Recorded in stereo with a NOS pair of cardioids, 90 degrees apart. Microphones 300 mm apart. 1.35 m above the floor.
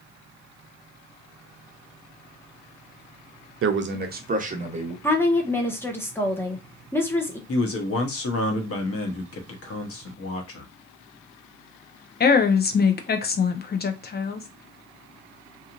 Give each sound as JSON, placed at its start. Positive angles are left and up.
{"t": 3.6, "sound": "a man speaking", "azimuth_deg": -45, "distance_m": 0.6}
{"t": 5.0, "sound": "a woman speaking", "azimuth_deg": 10, "distance_m": 0.7}
{"t": 7.5, "sound": "a man speaking", "azimuth_deg": 50, "distance_m": 1.0}
{"t": 12.2, "sound": "a woman speaking", "azimuth_deg": 35, "distance_m": 0.7}